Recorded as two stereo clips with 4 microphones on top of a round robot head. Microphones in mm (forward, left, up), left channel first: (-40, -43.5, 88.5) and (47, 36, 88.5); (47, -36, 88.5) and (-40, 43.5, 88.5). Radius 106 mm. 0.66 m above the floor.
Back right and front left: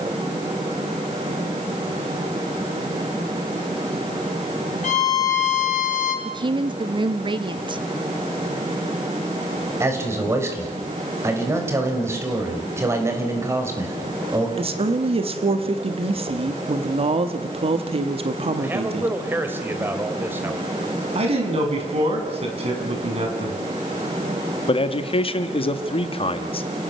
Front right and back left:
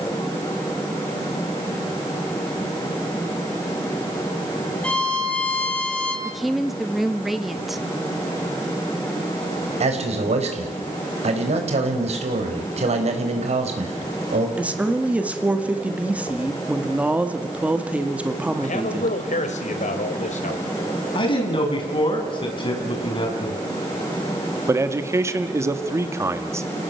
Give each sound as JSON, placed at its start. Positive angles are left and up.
{"t": 4.8, "sound": "a violin", "azimuth_deg": -120, "distance_m": 4.0}
{"t": 6.2, "sound": "a woman speaking", "azimuth_deg": 50, "distance_m": 1.4}
{"t": 9.8, "sound": "a man speaking", "azimuth_deg": 110, "distance_m": 4.5}
{"t": 14.6, "sound": "a woman speaking", "azimuth_deg": 60, "distance_m": 1.7}
{"t": 18.6, "sound": "a man speaking", "azimuth_deg": -30, "distance_m": 3.0}
{"t": 21.1, "sound": "a man speaking", "azimuth_deg": 5, "distance_m": 6.0}
{"t": 24.7, "sound": "a man speaking", "azimuth_deg": -160, "distance_m": 1.8}